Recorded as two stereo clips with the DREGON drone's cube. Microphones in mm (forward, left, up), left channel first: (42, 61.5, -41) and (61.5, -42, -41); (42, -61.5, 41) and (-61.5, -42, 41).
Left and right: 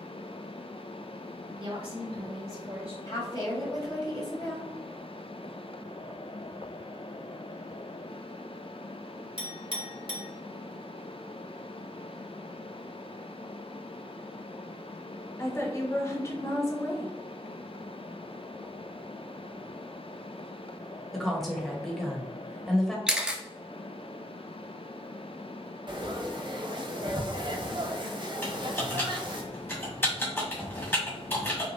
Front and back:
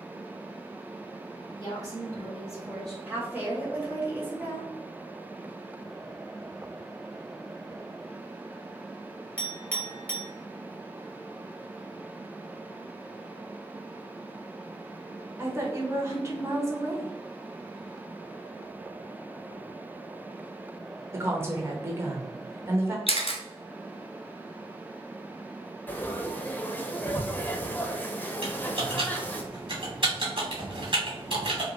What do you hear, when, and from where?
1.6 s a woman speaking: 55° right, 1.9 m; by 3.0 s 85° right, 2.5 m
3.1 s a woman speaking: 110° left, 1.9 m
9.4 s a clink: 85° right, 1.3 m
15.4 s a woman speaking: 135° left, 1.2 m
21.1 s a woman speaking: 170° right, 1.1 m
23.1 s a camera shutter: 5° left, 0.8 m
25.9 s frying: 80° right, 0.7 m
28.4 s typing on a keyboard: 165° left, 1.9 m